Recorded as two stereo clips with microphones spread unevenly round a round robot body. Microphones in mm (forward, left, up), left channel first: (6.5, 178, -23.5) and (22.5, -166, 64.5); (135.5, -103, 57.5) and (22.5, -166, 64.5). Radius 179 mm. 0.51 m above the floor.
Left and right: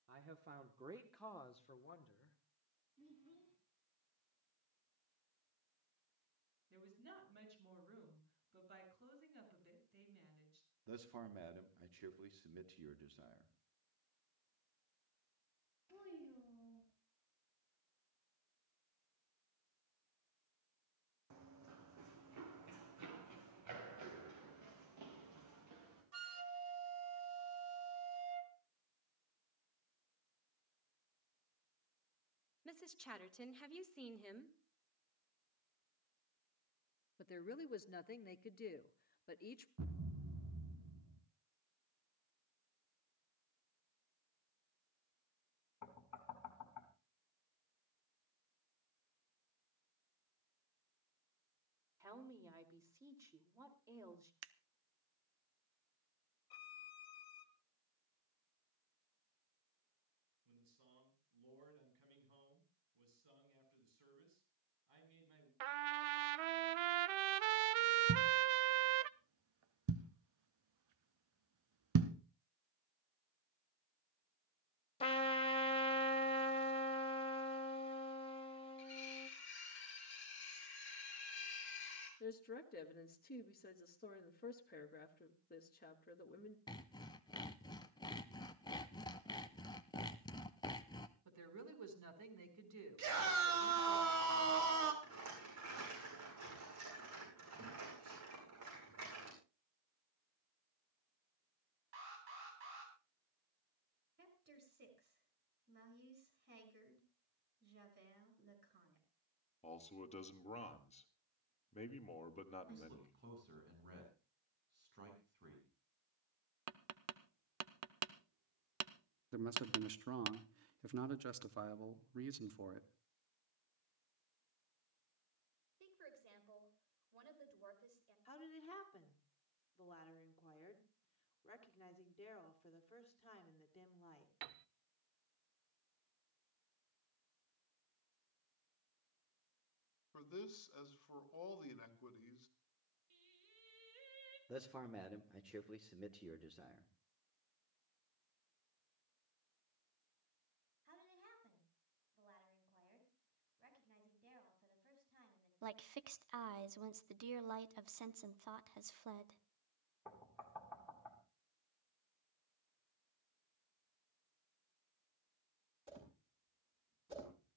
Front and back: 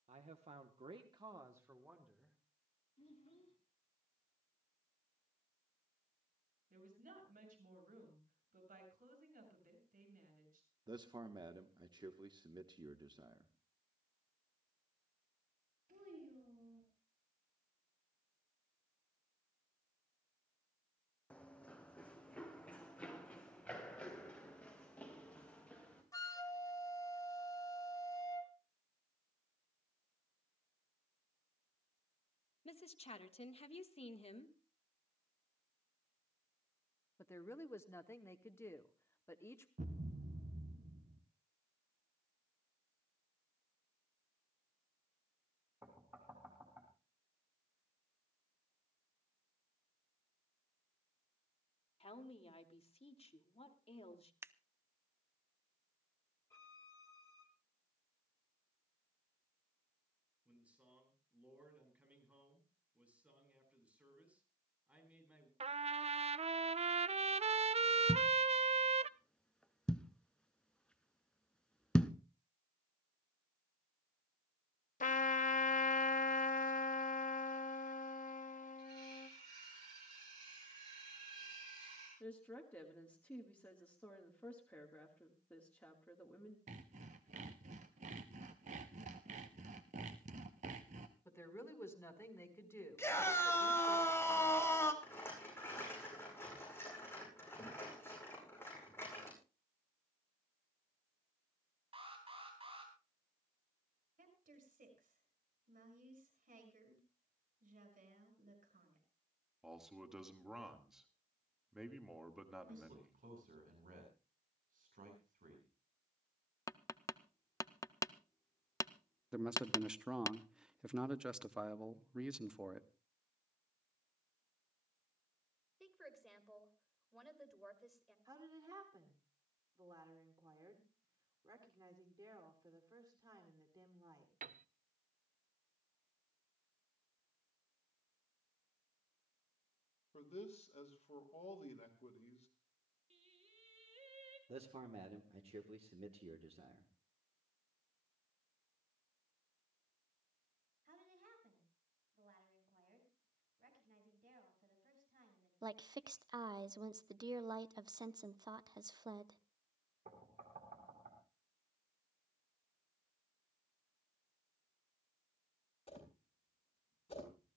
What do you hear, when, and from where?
0.1 s a man speaking: 140° right, 1.2 m; by 2.4 s 115° left, 1.3 m
3.0 s a child speaking: 10° right, 3 m
6.7 s a woman speaking: 155° right, 6.5 m
10.9 s a man speaking: 100° right, 1.2 m
15.9 s a child speaking: 170° right, 9.5 m
21.3 s running footsteps: 50° right, 1.9 m
26.1 s a flute: 35° right, 1.7 m
32.6 s a woman speaking: 15° left, 1.4 m
37.2 s a woman speaking: 85° left, 0.8 m
39.8 s a thud: 130° right, 2 m
45.8 s knocking: 130° left, 2.5 m
52.0 s a woman speaking: straight ahead, 2 m
54.4 s scissors: 105° right, 0.7 m
56.5 s a violin: 105° left, 1.8 m
60.5 s a man speaking: 70° right, 9 m
65.6 s a trumpet: 100° right, 0.6 m
68.1 s a thud: 55° right, 1.1 m
75.0 s a trumpet: 20° left, 1.3 m
78.8 s cutlery clinking: 155° left, 5.5 m
82.2 s a woman speaking: 100° left, 1.3 m
86.7 s sawing: straight behind, 0.5 m
91.2 s a woman speaking: 40° right, 4.5 m
93.0 s a scream: 40° right, 5 m
95.0 s a rattle: 40° right, 9 m
101.9 s an alarm: 105° right, 8 m
104.2 s a woman speaking: 155° right, 6 m
109.6 s a man speaking: 120° left, 1.3 m
112.7 s a man speaking: 150° right, 8 m
116.7 s tapping: 35° right, 0.8 m
119.3 s a man speaking: 65° right, 0.8 m
125.8 s a woman speaking: 60° right, 3 m
128.2 s a woman speaking: 150° left, 2 m
134.4 s a piano: 125° right, 0.6 m
140.1 s a man speaking: 70° left, 1.7 m
143.1 s singing: 115° right, 3 m
144.5 s a man speaking: 175° left, 1.2 m
150.8 s a woman speaking: 155° right, 6 m
155.6 s a woman speaking: 105° right, 0.9 m
160.1 s knocking: 175° left, 3 m
165.9 s a whoosh: 10° right, 7 m